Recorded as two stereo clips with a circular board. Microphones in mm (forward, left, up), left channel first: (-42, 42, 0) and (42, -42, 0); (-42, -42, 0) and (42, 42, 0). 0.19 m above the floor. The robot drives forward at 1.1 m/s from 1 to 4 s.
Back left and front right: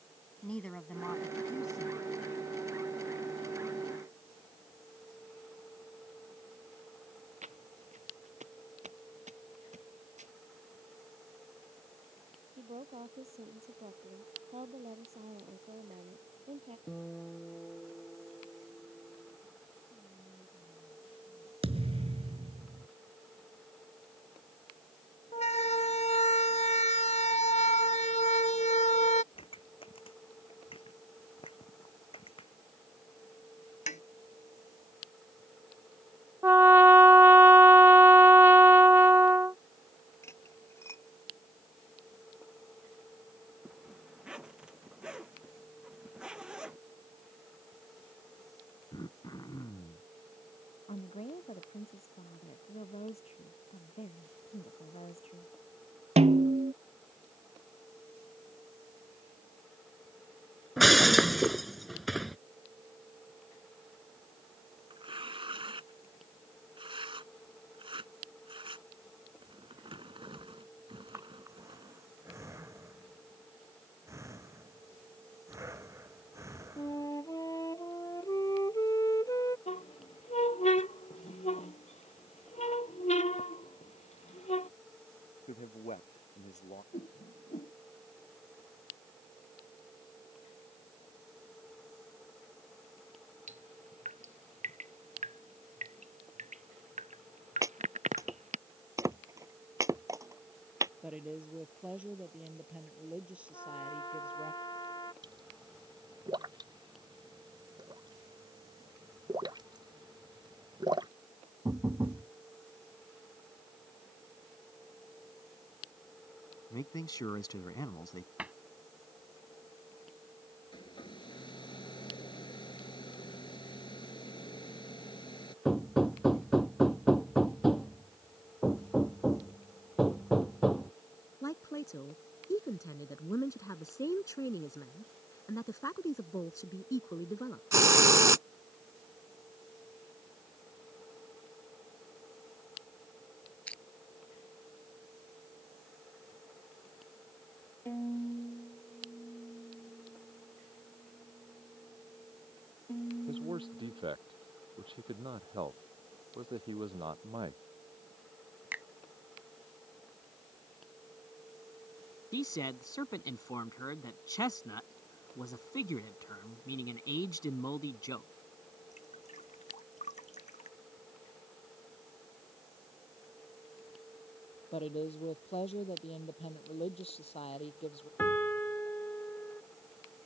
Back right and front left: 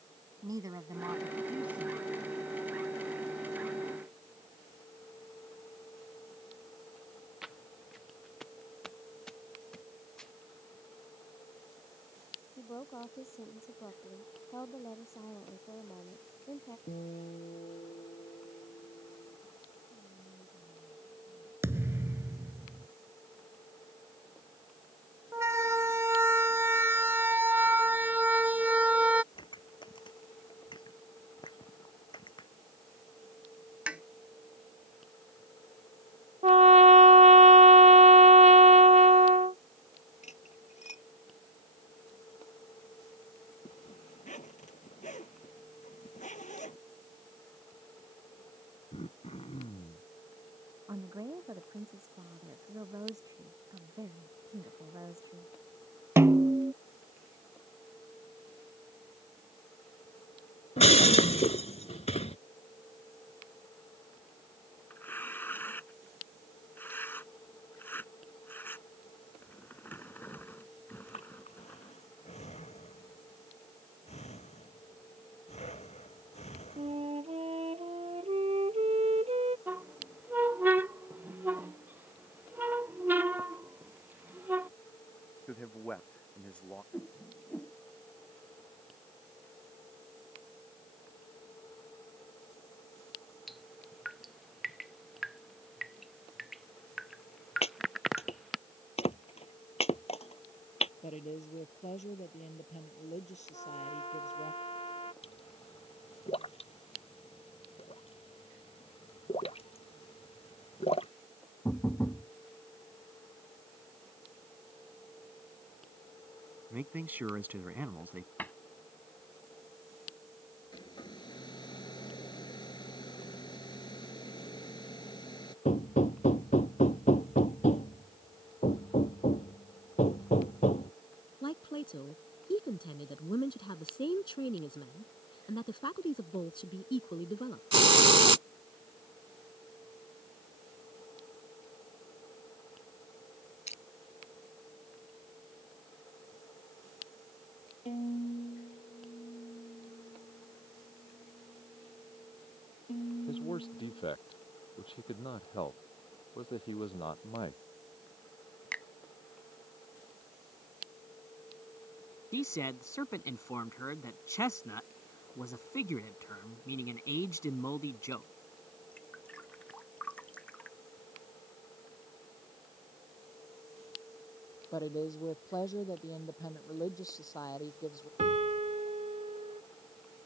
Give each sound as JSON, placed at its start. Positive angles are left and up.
{"t": 0.4, "sound": "a woman speaking", "azimuth_deg": 65}
{"t": 7.4, "sound": "footsteps", "azimuth_deg": -40}
{"t": 12.6, "sound": "a woman speaking", "azimuth_deg": -70}
{"t": 16.9, "sound": "a guitar", "azimuth_deg": -140}
{"t": 19.9, "sound": "whispering", "azimuth_deg": -130}
{"t": 21.6, "sound": "a thud", "azimuth_deg": -20}
{"t": 25.3, "sound": "a siren", "azimuth_deg": 110}
{"t": 29.3, "sound": "a pop", "azimuth_deg": 175}
{"t": 33.9, "sound": "tapping", "azimuth_deg": 125}
{"t": 36.4, "sound": "a trumpet", "azimuth_deg": 25}
{"t": 40.2, "sound": "cutlery clinking", "azimuth_deg": -155}
{"t": 43.6, "sound": "a zipper", "azimuth_deg": -130}
{"t": 48.9, "sound": "throat clearing", "azimuth_deg": -170}
{"t": 50.9, "sound": "a woman speaking", "azimuth_deg": 105}
{"t": 56.2, "sound": "a snare drum", "azimuth_deg": -25}
{"t": 60.8, "sound": "breaking glass", "azimuth_deg": -135}
{"t": 64.9, "sound": "tearing paper", "azimuth_deg": -65}
{"t": 71.1, "sound": "breathing", "azimuth_deg": -110}
{"t": 76.8, "sound": "a flute", "azimuth_deg": 75}
{"t": 79.7, "sound": "a squeak", "azimuth_deg": 120}
{"t": 85.5, "sound": "a man speaking", "azimuth_deg": 145}
{"t": 86.9, "sound": "a whoosh", "azimuth_deg": 145}
{"t": 93.5, "sound": "dripping", "azimuth_deg": -45}
{"t": 97.6, "sound": "chopping", "azimuth_deg": -105}
{"t": 101.0, "sound": "a woman speaking", "azimuth_deg": -125}
{"t": 103.5, "sound": "a trumpet", "azimuth_deg": -175}
{"t": 105.2, "sound": "a pop", "azimuth_deg": -100}
{"t": 111.7, "sound": "knocking", "azimuth_deg": -75}
{"t": 116.7, "sound": "a man speaking", "azimuth_deg": 110}
{"t": 118.4, "sound": "a cupboard door", "azimuth_deg": -100}
{"t": 120.7, "sound": "a hair dryer", "azimuth_deg": 180}
{"t": 125.7, "sound": "hammering", "azimuth_deg": -140}
{"t": 131.4, "sound": "a woman speaking", "azimuth_deg": -170}
{"t": 137.7, "sound": "a hiss", "azimuth_deg": 15}
{"t": 143.7, "sound": "crushing", "azimuth_deg": -145}
{"t": 147.8, "sound": "a violin", "azimuth_deg": -155}
{"t": 153.3, "sound": "a man speaking", "azimuth_deg": -90}
{"t": 158.7, "sound": "a finger snap", "azimuth_deg": -80}
{"t": 162.3, "sound": "a man speaking", "azimuth_deg": 175}
{"t": 168.9, "sound": "dripping", "azimuth_deg": 145}
{"t": 174.7, "sound": "a woman speaking", "azimuth_deg": 165}
{"t": 178.2, "sound": "a piano", "azimuth_deg": 60}